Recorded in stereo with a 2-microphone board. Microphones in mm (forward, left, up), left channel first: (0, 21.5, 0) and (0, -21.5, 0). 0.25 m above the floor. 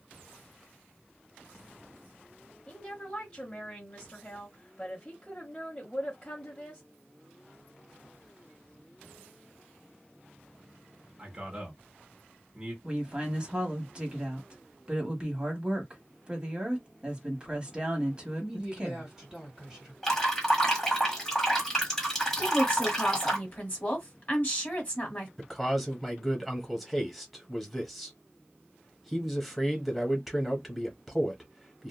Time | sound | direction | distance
2.7 | a woman speaking | 20° left (ahead or behind) | 1.1 m
11.2 | a man speaking | 15° right (ahead or behind) | 1.5 m
12.8 | a woman speaking | 25° right (ahead or behind) | 1.2 m
18.4 | a woman speaking | 15° right (ahead or behind) | 2 m
20.0 | dripping | 10° left (ahead or behind) | 1.5 m
22.4 | a woman speaking | 40° left (ahead or behind) | 1.6 m
25.4 | a man speaking | centre (ahead or behind) | 1.1 m